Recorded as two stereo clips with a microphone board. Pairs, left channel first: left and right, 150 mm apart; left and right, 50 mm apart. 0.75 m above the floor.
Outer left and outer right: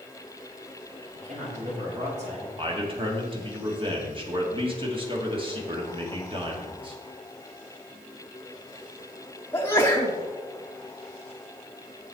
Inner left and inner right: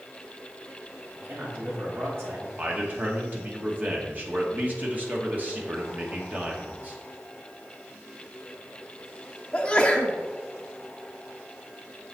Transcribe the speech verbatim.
I cannot deliver a broadside. I determined to be revenged, or at least to discover the secret of making diamonds.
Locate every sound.
1.1 s a man speaking: 50° right (ahead or behind), 4 m
2.6 s a man speaking: 35° right (ahead or behind), 1.8 m
9.5 s a sneeze: 15° left (ahead or behind), 1.1 m